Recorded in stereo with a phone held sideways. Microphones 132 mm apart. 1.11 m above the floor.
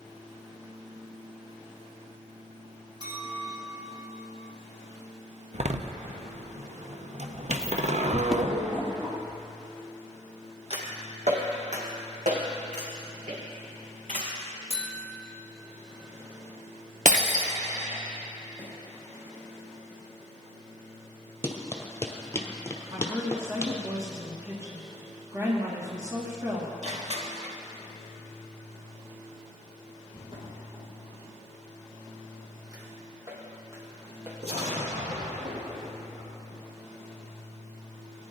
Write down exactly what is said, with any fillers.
Excited voices in the kitchen. Grandmothers were so thrilled.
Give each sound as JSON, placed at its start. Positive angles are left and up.
{"t": 3.0, "sound": "a clink", "side_deg": -35, "distance_m": 4.0}
{"t": 5.5, "sound": "a door slam", "side_deg": -60, "distance_m": 0.7}
{"t": 8.1, "sound": "footsteps", "side_deg": 5, "distance_m": 1.2}
{"t": 14.7, "sound": "a buzzer", "side_deg": 50, "distance_m": 1.1}
{"t": 17.1, "sound": "breaking glass", "side_deg": -75, "distance_m": 1.1}
{"t": 18.6, "sound": "a snare drum", "side_deg": 15, "distance_m": 4.0}
{"t": 21.4, "sound": "running footsteps", "side_deg": 20, "distance_m": 1.3}
{"t": 22.9, "sound": "a woman speaking", "side_deg": -25, "distance_m": 1.7}
{"t": 26.8, "sound": "crushing", "side_deg": -55, "distance_m": 1.3}
{"t": 30.1, "sound": "footsteps", "side_deg": -40, "distance_m": 4.0}
{"t": 34.4, "sound": "an explosion", "side_deg": -70, "distance_m": 2.5}